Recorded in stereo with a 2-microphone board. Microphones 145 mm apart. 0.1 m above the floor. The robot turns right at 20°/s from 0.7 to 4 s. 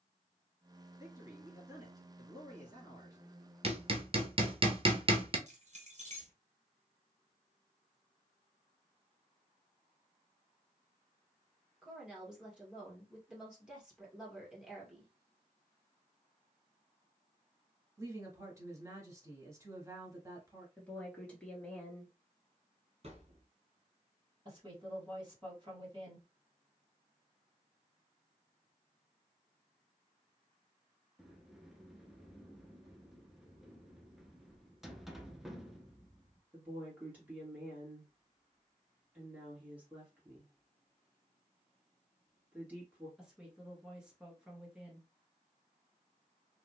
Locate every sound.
1.0 s a man speaking: 20° right (ahead or behind), 1.9 m; by 3.2 s 25° right (ahead or behind), 1.9 m
3.6 s hammering: 45° right (ahead or behind), 0.7 m; by 5.4 s 40° right (ahead or behind), 0.7 m
5.5 s keys jangling: 50° right (ahead or behind), 1.4 m
11.8 s a woman speaking: 5° right (ahead or behind), 1.9 m
18.0 s a woman speaking: 20° right (ahead or behind), 1.3 m
20.8 s a woman speaking: 10° left (ahead or behind), 1.6 m
23.0 s a thud: 45° right (ahead or behind), 1.2 m
24.4 s a woman speaking: 35° right (ahead or behind), 2.5 m
31.2 s a sliding door: centre (ahead or behind), 0.6 m
36.5 s a woman speaking: 10° right (ahead or behind), 2 m
43.2 s a woman speaking: 5° right (ahead or behind), 1.3 m